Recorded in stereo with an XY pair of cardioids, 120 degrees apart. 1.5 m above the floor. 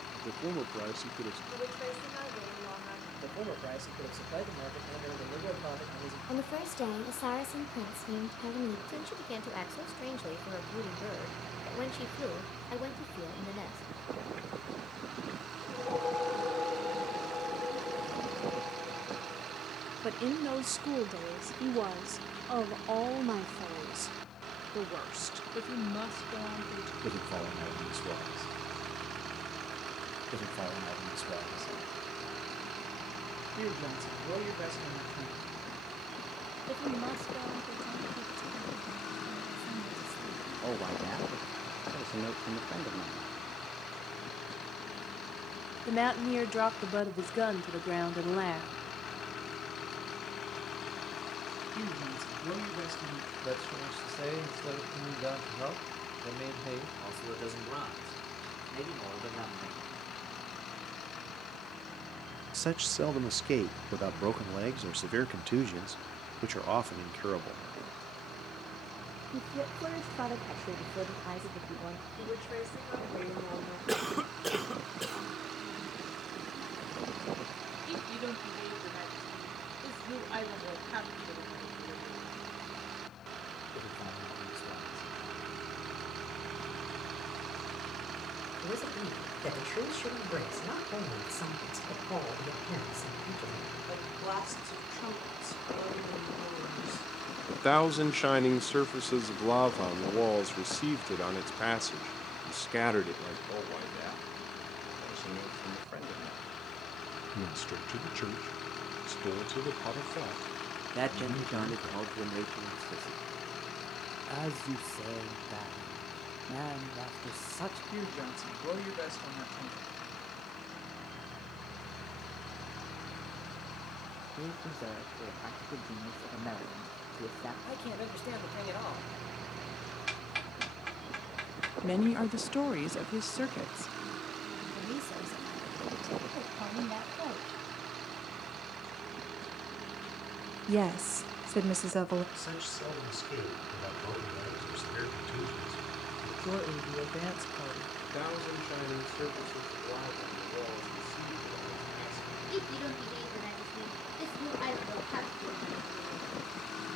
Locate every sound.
0.1 s a man speaking: 30° right, 0.8 m
1.5 s a woman speaking: 30° left, 6.5 m
3.1 s a man speaking: 60° right, 1.9 m
6.3 s a woman speaking: 60° left, 2.0 m
8.9 s a woman speaking: 30° left, 1.3 m
15.6 s a whoosh: 30° left, 3 m
20.0 s a woman speaking: 55° right, 0.7 m
25.6 s a woman speaking: 30° left, 1.1 m
27.0 s a man speaking: 35° right, 2.0 m
30.3 s a man speaking: 40° right, 1.8 m
33.6 s a woman speaking: 45° right, 3.5 m
36.7 s a woman speaking: 35° right, 1.6 m
40.6 s a man speaking: 25° right, 0.5 m
45.9 s a woman speaking: 35° left, 1.1 m
51.8 s a woman speaking: 35° left, 8 m
53.4 s a man speaking: straight ahead, 1.6 m
57.0 s a man speaking: straight ahead, 4 m
62.5 s a man speaking: 55° right, 0.5 m
69.3 s a woman speaking: 40° right, 0.8 m
72.2 s a woman speaking: 40° left, 6.5 m
73.9 s a cough: 10° right, 1.4 m
77.9 s a woman speaking: 50° right, 3 m
83.7 s a man speaking: 50° left, 5.5 m
88.6 s a man speaking: 20° left, 5.5 m
93.9 s a woman speaking: 65° left, 6.5 m
97.5 s a man speaking: 5° left, 0.7 m
103.5 s a man speaking: 65° left, 2 m
107.3 s a man speaking: 55° left, 0.8 m
111.0 s a man speaking: 40° right, 0.8 m
114.3 s a man speaking: 5° right, 0.8 m
117.9 s a woman speaking: 50° left, 2 m
124.3 s a man speaking: 10° left, 0.7 m
127.6 s a man speaking: 70° left, 2.5 m
130.1 s ticking: 5° right, 4 m
131.8 s a woman speaking: 20° left, 0.5 m
134.7 s a woman speaking: 60° right, 2.5 m
140.7 s a woman speaking: 30° right, 0.6 m
142.3 s a man speaking: 35° left, 7.5 m
146.4 s a woman speaking: 15° left, 1.4 m
148.0 s a man speaking: 65° left, 5.5 m
152.5 s a woman speaking: 30° left, 4 m